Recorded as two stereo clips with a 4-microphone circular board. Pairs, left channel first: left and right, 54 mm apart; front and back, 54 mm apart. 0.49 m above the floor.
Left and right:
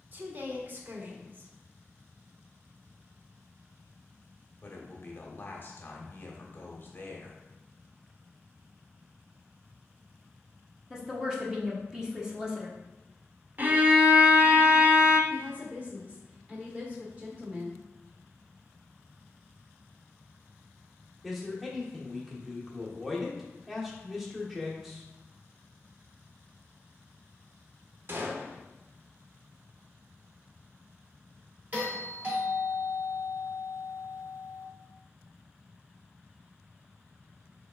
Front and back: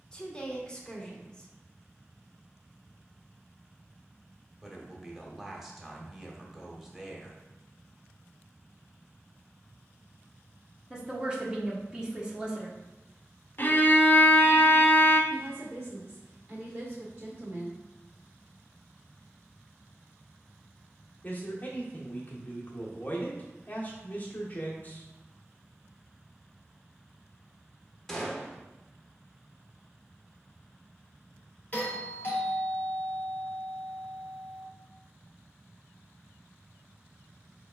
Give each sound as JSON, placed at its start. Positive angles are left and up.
{"t": 0.1, "sound": "a woman speaking", "azimuth_deg": -65, "distance_m": 0.9}
{"t": 4.6, "sound": "a man speaking", "azimuth_deg": 100, "distance_m": 0.9}
{"t": 10.9, "sound": "a woman speaking", "azimuth_deg": -140, "distance_m": 0.9}
{"t": 13.6, "sound": "a violin", "azimuth_deg": -40, "distance_m": 0.6}
{"t": 15.3, "sound": "a woman speaking", "azimuth_deg": -140, "distance_m": 1.4}
{"t": 21.2, "sound": "a man speaking", "azimuth_deg": -10, "distance_m": 0.8}
{"t": 28.1, "sound": "a gunshot", "azimuth_deg": -80, "distance_m": 0.7}
{"t": 31.7, "sound": "a doorbell", "azimuth_deg": -45, "distance_m": 1.9}